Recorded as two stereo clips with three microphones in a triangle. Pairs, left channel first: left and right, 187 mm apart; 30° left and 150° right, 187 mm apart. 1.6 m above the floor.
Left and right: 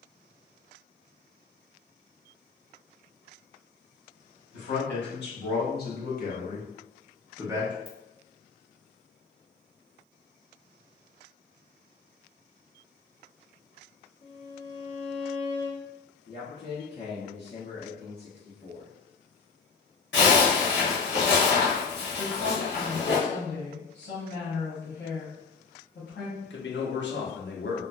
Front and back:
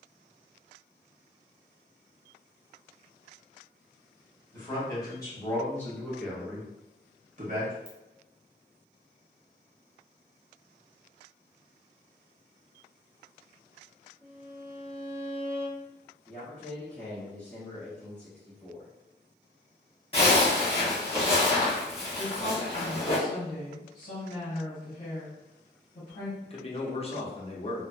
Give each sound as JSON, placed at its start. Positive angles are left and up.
{"t": 4.5, "sound": "a man speaking", "azimuth_deg": 95, "distance_m": 1.9}
{"t": 7.8, "sound": "a ringtone", "azimuth_deg": -140, "distance_m": 1.1}
{"t": 14.2, "sound": "a violin", "azimuth_deg": 130, "distance_m": 0.8}
{"t": 16.3, "sound": "a man speaking", "azimuth_deg": 115, "distance_m": 1.2}
{"t": 20.1, "sound": "a zipper", "azimuth_deg": 90, "distance_m": 1.3}
{"t": 22.2, "sound": "a woman speaking", "azimuth_deg": 75, "distance_m": 1.1}
{"t": 26.4, "sound": "a man speaking", "azimuth_deg": 85, "distance_m": 0.7}